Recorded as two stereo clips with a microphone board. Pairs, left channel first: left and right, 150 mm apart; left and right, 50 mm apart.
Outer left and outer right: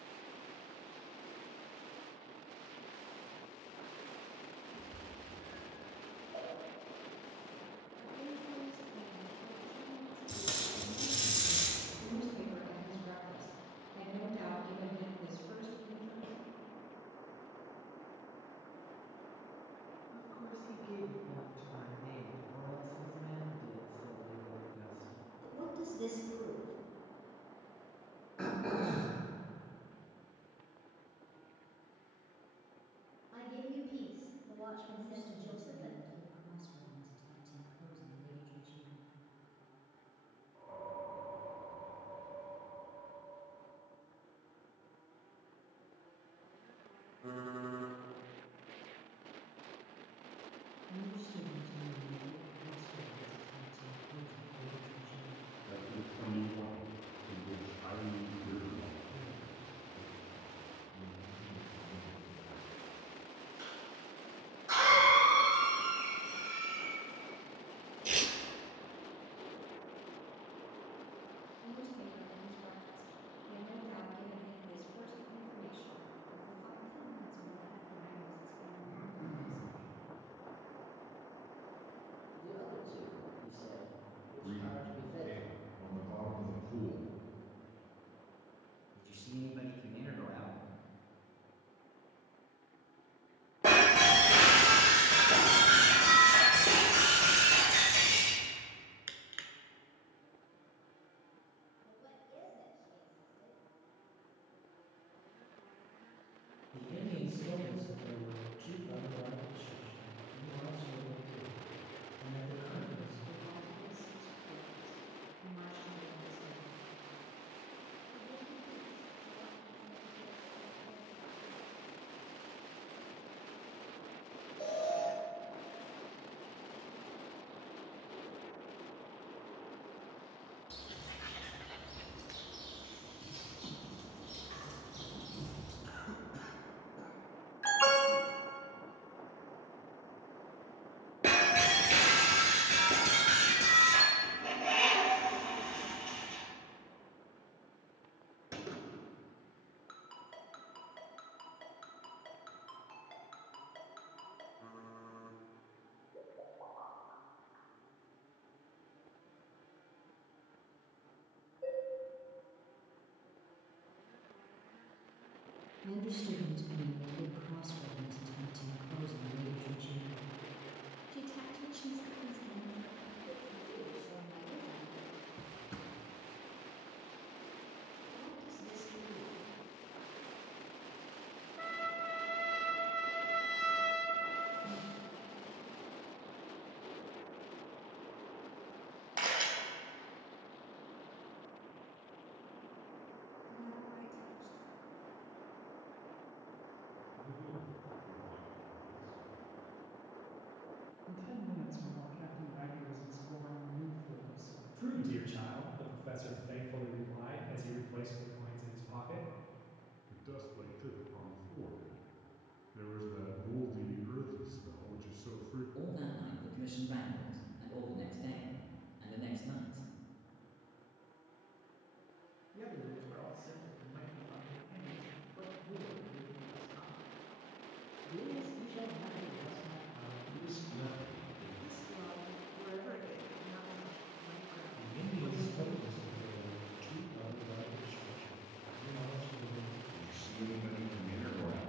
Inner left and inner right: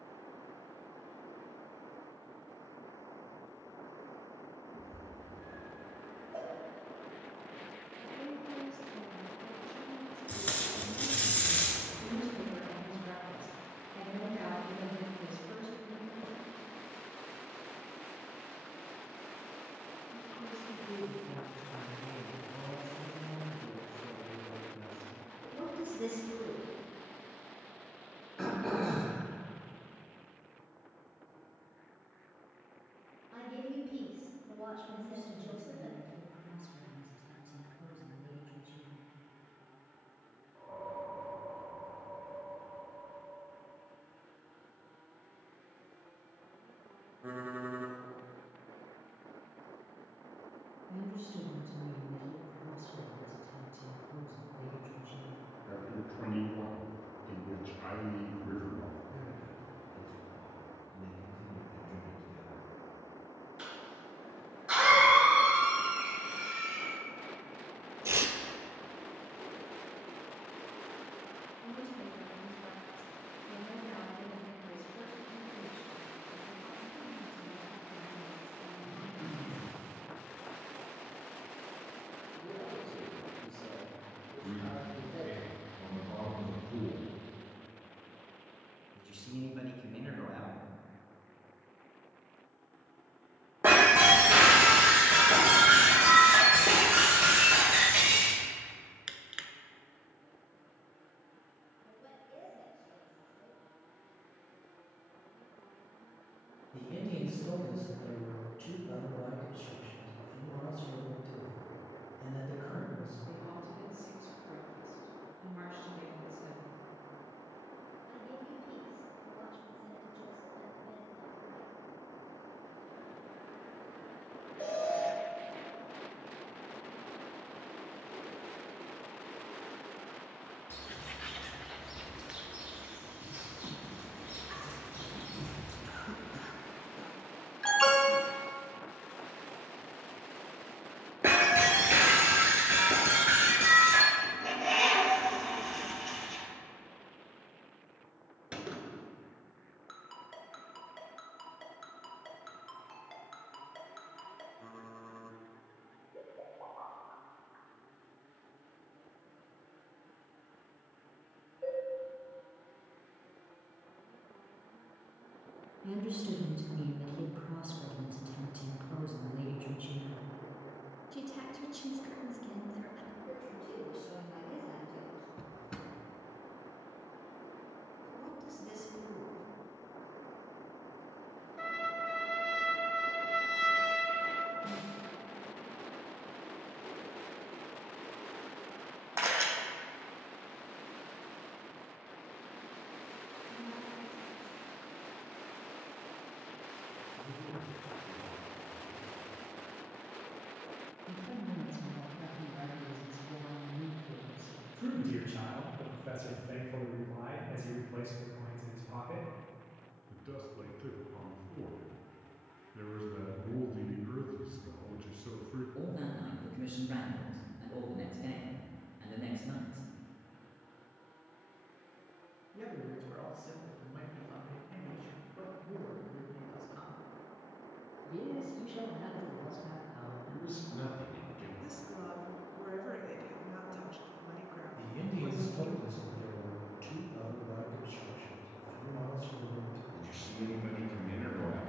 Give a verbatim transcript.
The newspaper and his reference had no doubt given him his first encouragement. Of course he did want to remain, or else he would never do it so bravely, Augusta. What does this prove? I give you peace, the watchman said to Joseph, and the whole class raised hands in closing the age achievement. Understood, Mister Lee, the class raised hands in closing the age achievement. Chapter twenty-one, in which I leave your life. May you remain happy. The newspaper and his reference had no doubt given him his first information of the probability of mathematics in the nineties. The other two, you said, which Three card you pick? On the bottom of the pool. Did you see anybody come in or go out? But what is it? She insisted. The Indians told us that there were two underground obstructions a few miles further through, and that the current was approximately six volts. He marched away and said, I give you peace, the watchman said to Joseph, and the whole class laughed. I understood him to mean that he had cross-referenced hands in closing the age achievement. Do you tact your cheese curtains again, Miss Archer? Good for two, showing my insight again. What does this prove? Mathematics first. Good, replied Arthur. In ten minutes more, Captain Wragger was exploring the new field of study. True, dear child, the professor thankfully replied as he replaced the coins in his pocket. The dust lay thick upon the floor. There was that moldy, earthy smell which is so frequent. All that night the commission wrangled, and all the next day, and the next night. The other words were all simple and might be found in any issue, but war would be less common. Yes, you shall have it, Waspat Howe. Risk nothing against this glove, wherever it had not touched bloody ground. The Indians told us that there were two underground obstructions a few miles further through. Did you see anybody come in or go out?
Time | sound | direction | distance
4.7 | a cat meowing | 70° right (ahead or behind) | 1.1 m
6.3 | a cowbell | 60° right (ahead or behind) | 2.5 m
8.0 | a woman speaking | 15° left (ahead or behind) | 1.3 m
10.3 | tape being pulled | 35° left (ahead or behind) | 0.9 m
12.0 | a woman speaking | 30° right (ahead or behind) | 2 m
16.2 | a snare drum | 55° right (ahead or behind) | 1.3 m
20.1 | a woman speaking | 15° left (ahead or behind) | 1.0 m
25.4 | a woman speaking | 40° right (ahead or behind) | 1.7 m
28.4 | throat clearing | 5° left (ahead or behind) | 2.0 m
33.3 | a woman speaking | 20° right (ahead or behind) | 1.5 m
34.9 | a woman speaking | 40° right (ahead or behind) | 2 m
40.5 | a whoosh | centre (ahead or behind) | 2 m
47.2 | typing on a keyboard | 40° right (ahead or behind) | 0.8 m
50.9 | a woman speaking | 55° right (ahead or behind) | 2 m
55.7 | a man speaking | 35° left (ahead or behind) | 2 m
59.1 | a man speaking | 30° left (ahead or behind) | 1.7 m
63.6 | a cough | 25° right (ahead or behind) | 2 m
68.0 | tearing paper | 70° right (ahead or behind) | 0.6 m
71.6 | a woman speaking | 40° left (ahead or behind) | 2 m
76.8 | a woman speaking | 55° right (ahead or behind) | 2.5 m
78.8 | throat clearing | 55° left (ahead or behind) | 2 m
82.4 | a man speaking | 15° left (ahead or behind) | 2.5 m
84.4 | a man speaking | 25° right (ahead or behind) | 1.6 m
89.0 | a man speaking | 20° right (ahead or behind) | 1.2 m
93.6 | breaking glass | 55° right (ahead or behind) | 2.5 m
99.1 | crushing | 20° right (ahead or behind) | 0.6 m
101.8 | a woman speaking | 25° left (ahead or behind) | 1.1 m
106.7 | a man speaking | 50° left (ahead or behind) | 2 m
113.3 | a woman speaking | 55° right (ahead or behind) | 2.0 m
118.1 | a woman speaking | 25° right (ahead or behind) | 1.8 m
124.6 | an alarm | 35° left (ahead or behind) | 1.3 m
130.7 | footsteps | 45° left (ahead or behind) | 0.9 m
135.8 | a cough | 5° left (ahead or behind) | 1.1 m
137.6 | an alarm | 15° left (ahead or behind) | 1.0 m
141.2 | breaking glass | 60° right (ahead or behind) | 0.8 m
144.2 | a bird | 5° left (ahead or behind) | 1.1 m
148.5 | a gunshot | 25° right (ahead or behind) | 0.9 m
149.9 | a ringtone | 5° left (ahead or behind) | 1.0 m
154.6 | typing on a keyboard | 15° left (ahead or behind) | 0.6 m
156.1 | a pop | 15° left (ahead or behind) | 1.7 m
161.6 | dishes clattering | 35° right (ahead or behind) | 2.5 m
165.8 | a woman speaking | 35° right (ahead or behind) | 1.2 m
171.1 | a woman speaking | 5° right (ahead or behind) | 1.3 m
173.3 | a woman speaking | 25° left (ahead or behind) | 1.9 m
175.4 | a drawer | 20° left (ahead or behind) | 0.6 m
178.1 | a woman speaking | centre (ahead or behind) | 1.5 m
181.6 | a trumpet | centre (ahead or behind) | 0.6 m
184.6 | a snare drum | 10° right (ahead or behind) | 2.5 m
189.2 | a camera shutter | 75° right (ahead or behind) | 1.1 m
193.5 | a woman speaking | 25° left (ahead or behind) | 1.1 m
197.2 | a man speaking | 40° right (ahead or behind) | 2.5 m
201.1 | a woman speaking | 55° right (ahead or behind) | 2 m
204.8 | a man speaking | 55° right (ahead or behind) | 2.5 m
210.1 | a man speaking | 30° right (ahead or behind) | 1.2 m
215.8 | a man speaking | 40° right (ahead or behind) | 2 m
222.5 | a man speaking | 15° right (ahead or behind) | 1.2 m
228.1 | a man speaking | 20° right (ahead or behind) | 1.4 m
230.3 | a man speaking | 40° left (ahead or behind) | 2.0 m
231.6 | a woman speaking | 15° right (ahead or behind) | 1.2 m
234.8 | a man speaking | 65° left (ahead or behind) | 2 m
239.9 | a man speaking | centre (ahead or behind) | 1.9 m